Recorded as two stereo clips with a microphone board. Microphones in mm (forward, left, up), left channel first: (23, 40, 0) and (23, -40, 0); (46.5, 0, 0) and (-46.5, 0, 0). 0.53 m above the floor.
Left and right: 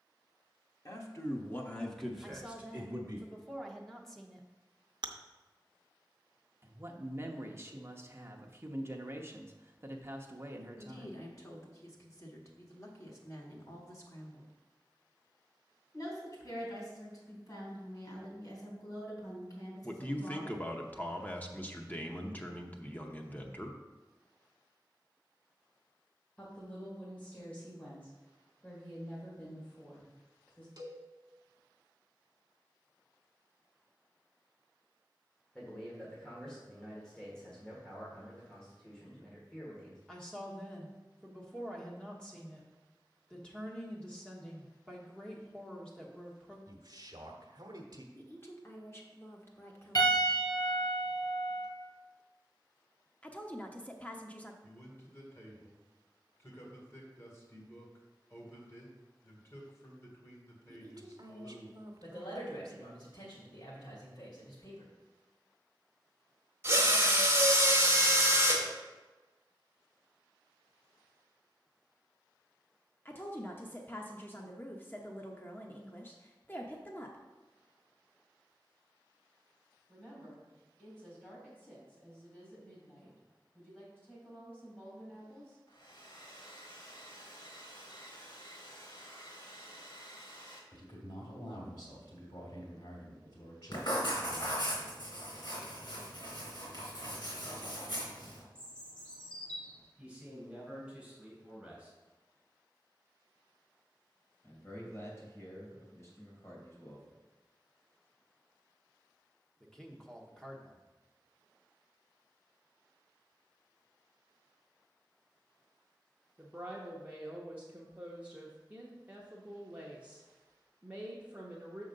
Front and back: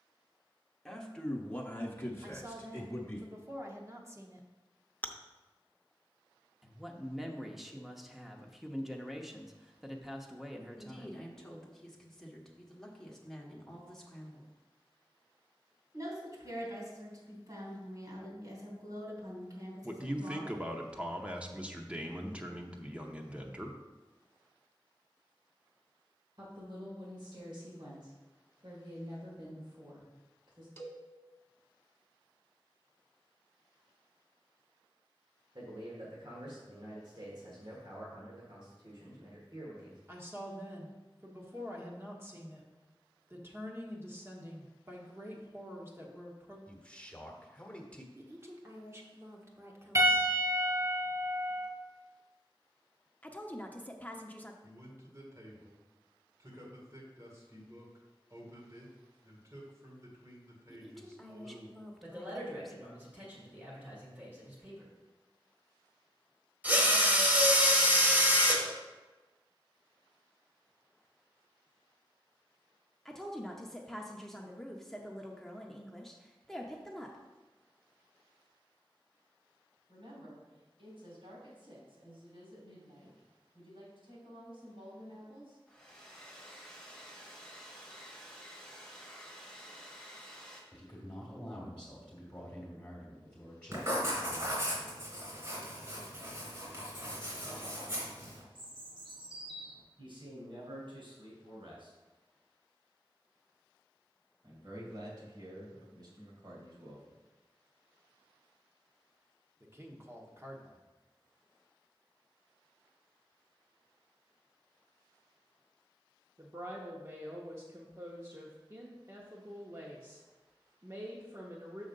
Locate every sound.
0.8 s a man speaking: 85° left, 1.1 m; by 3.2 s 50° right, 1.2 m
2.2 s a woman speaking: 175° left, 0.8 m
5.0 s chewing: 70° right, 0.5 m
6.6 s a man speaking: 95° right, 0.8 m
10.8 s a woman speaking: 85° left, 1.4 m
15.9 s a woman speaking: 130° left, 3.5 m
19.8 s a man speaking: 125° left, 0.8 m
26.4 s a woman speaking: 160° left, 1.9 m
30.8 s a cowbell: 65° right, 1.4 m
35.5 s a man speaking: 170° left, 1.5 m
40.1 s a woman speaking: 160° left, 1.4 m
46.7 s a man speaking: 75° right, 1.1 m
48.1 s a woman speaking: 135° left, 1.2 m
50.0 s a piano: 125° left, 1.8 m
53.2 s a woman speaking: 45° left, 0.7 m
54.6 s a man speaking: 135° left, 2 m
60.7 s a woman speaking: 90° right, 1.2 m
62.0 s a man speaking: 115° left, 2.5 m
66.6 s a drill: 120° right, 1.4 m
73.0 s a woman speaking: 80° left, 0.7 m
79.9 s a woman speaking: 170° left, 4 m
85.7 s a hair dryer: 80° left, 1.8 m
90.7 s a man speaking: 75° left, 2 m
93.7 s writing: 120° left, 3 m
98.5 s a bird: 170° left, 3 m
100.0 s a man speaking: 170° right, 3 m
104.4 s a man speaking: 145° left, 2.5 m
109.6 s a man speaking: 165° left, 1.0 m
116.4 s a woman speaking: 145° right, 0.8 m